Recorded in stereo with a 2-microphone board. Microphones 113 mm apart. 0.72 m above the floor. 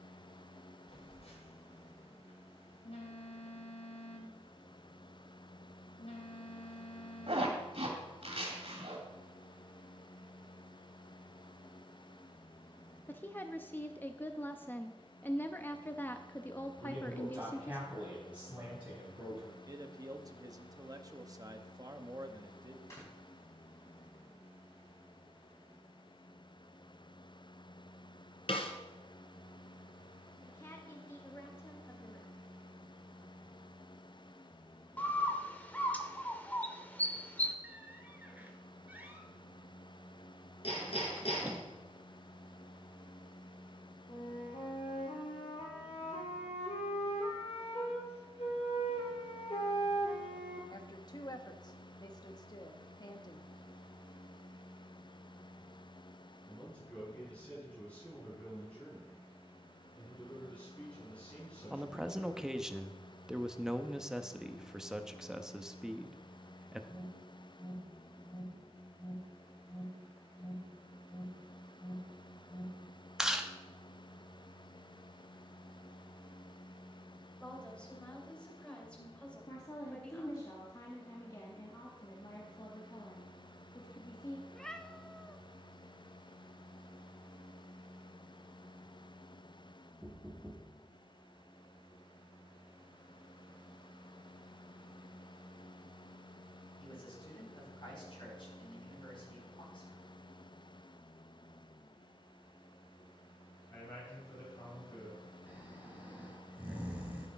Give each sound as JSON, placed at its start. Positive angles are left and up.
{"t": 0.9, "sound": "a phone buzzing", "side_deg": 70, "distance_m": 3.0}
{"t": 7.3, "sound": "a zipper", "side_deg": -65, "distance_m": 2.5}
{"t": 13.1, "sound": "a woman speaking", "side_deg": 20, "distance_m": 0.6}
{"t": 16.8, "sound": "a man speaking", "side_deg": -15, "distance_m": 4.5}
{"t": 19.7, "sound": "a man speaking", "side_deg": -30, "distance_m": 0.9}
{"t": 22.9, "sound": "snoring", "side_deg": 25, "distance_m": 5.5}
{"t": 28.5, "sound": "a snare drum", "side_deg": 55, "distance_m": 1.6}
{"t": 30.5, "sound": "a woman speaking", "side_deg": 25, "distance_m": 1.1}
{"t": 35.0, "sound": "a bird", "side_deg": 15, "distance_m": 1.0}
{"t": 37.6, "sound": "a squeak", "side_deg": -15, "distance_m": 1.5}
{"t": 40.6, "sound": "hammering", "side_deg": 60, "distance_m": 3.0}
{"t": 44.1, "sound": "a flute", "side_deg": 60, "distance_m": 2.5}
{"t": 50.7, "sound": "a woman speaking", "side_deg": 40, "distance_m": 0.9}
{"t": 56.5, "sound": "a man speaking", "side_deg": 10, "distance_m": 5.0}
{"t": 61.7, "sound": "a man speaking", "side_deg": -5, "distance_m": 0.7}
{"t": 66.9, "sound": "an alarm", "side_deg": 15, "distance_m": 2.5}
{"t": 73.2, "sound": "chewing", "side_deg": -5, "distance_m": 0.9}
{"t": 77.4, "sound": "a woman speaking", "side_deg": 10, "distance_m": 2.5}
{"t": 79.5, "sound": "a woman speaking", "side_deg": 30, "distance_m": 1.4}
{"t": 84.5, "sound": "a cat meowing", "side_deg": 5, "distance_m": 1.0}
{"t": 90.0, "sound": "knocking", "side_deg": -5, "distance_m": 0.9}
{"t": 96.8, "sound": "a man speaking", "side_deg": 45, "distance_m": 5.0}
{"t": 103.7, "sound": "a man speaking", "side_deg": 25, "distance_m": 3.5}
{"t": 105.5, "sound": "snoring", "side_deg": -15, "distance_m": 2.0}